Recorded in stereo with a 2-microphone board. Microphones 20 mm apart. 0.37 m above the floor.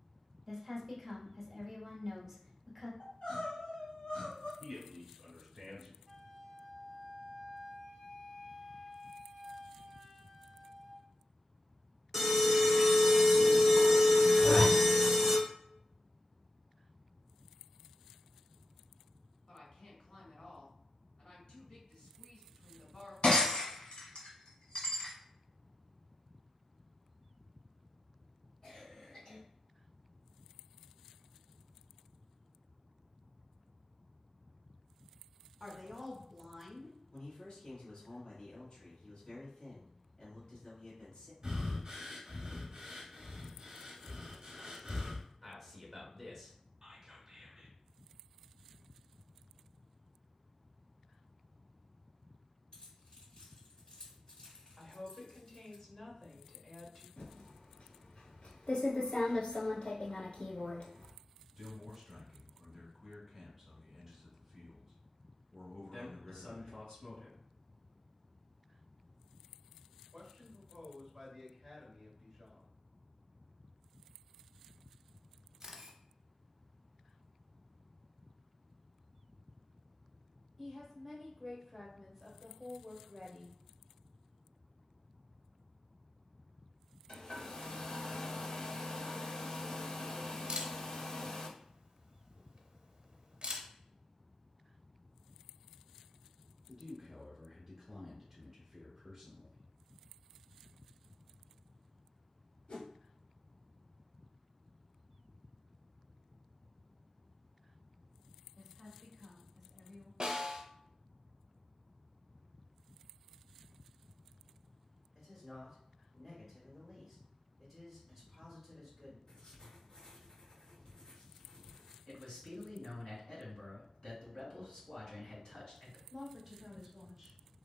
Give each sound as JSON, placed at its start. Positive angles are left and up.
{"t": 0.5, "sound": "a woman speaking", "side_deg": -5, "distance_m": 1.0}
{"t": 3.0, "sound": "crying", "side_deg": 70, "distance_m": 1.7}
{"t": 4.6, "sound": "a man speaking", "side_deg": -20, "distance_m": 1.2}
{"t": 6.1, "sound": "a flute", "side_deg": 10, "distance_m": 0.6}
{"t": 12.1, "sound": "an alarm", "side_deg": 0, "distance_m": 1.1}
{"t": 14.4, "sound": "a zipper", "side_deg": 60, "distance_m": 1.8}
{"t": 19.5, "sound": "a woman speaking", "side_deg": 50, "distance_m": 1.4}
{"t": 23.2, "sound": "breaking glass", "side_deg": 70, "distance_m": 1.2}
{"t": 28.6, "sound": "a cough", "side_deg": 35, "distance_m": 1.5}
{"t": 35.6, "sound": "a woman speaking", "side_deg": 5, "distance_m": 1.4}
{"t": 37.1, "sound": "a man speaking", "side_deg": 45, "distance_m": 1.7}
{"t": 41.4, "sound": "breathing", "side_deg": -30, "distance_m": 0.9}
{"t": 45.4, "sound": "a man speaking", "side_deg": 10, "distance_m": 0.8}
{"t": 46.8, "sound": "whispering", "side_deg": -30, "distance_m": 1.0}
{"t": 52.7, "sound": "keys jangling", "side_deg": 40, "distance_m": 2.0}
{"t": 54.8, "sound": "a woman speaking", "side_deg": 40, "distance_m": 1.0}
{"t": 57.2, "sound": "typing on a keyboard", "side_deg": 70, "distance_m": 0.9}
{"t": 61.6, "sound": "a man speaking", "side_deg": -5, "distance_m": 1.3}
{"t": 65.9, "sound": "a man speaking", "side_deg": 40, "distance_m": 1.8}
{"t": 70.1, "sound": "a man speaking", "side_deg": -5, "distance_m": 1.4}
{"t": 75.6, "sound": "a camera shutter", "side_deg": -25, "distance_m": 0.5}
{"t": 80.6, "sound": "a woman speaking", "side_deg": 0, "distance_m": 0.9}
{"t": 87.1, "sound": "a hair dryer", "side_deg": 45, "distance_m": 0.6}
{"t": 90.5, "sound": "a camera shutter", "side_deg": -55, "distance_m": 0.6}
{"t": 96.7, "sound": "a man speaking", "side_deg": -5, "distance_m": 0.8}
{"t": 102.7, "sound": "a whoosh", "side_deg": 70, "distance_m": 1.2}
{"t": 108.5, "sound": "a woman speaking", "side_deg": 5, "distance_m": 1.2}
{"t": 110.2, "sound": "a snare drum", "side_deg": -40, "distance_m": 0.6}
{"t": 115.2, "sound": "a man speaking", "side_deg": 10, "distance_m": 1.3}
{"t": 119.3, "sound": "writing", "side_deg": 50, "distance_m": 2.0}
{"t": 122.1, "sound": "a man speaking", "side_deg": 45, "distance_m": 1.9}
{"t": 126.1, "sound": "a woman speaking", "side_deg": -10, "distance_m": 1.0}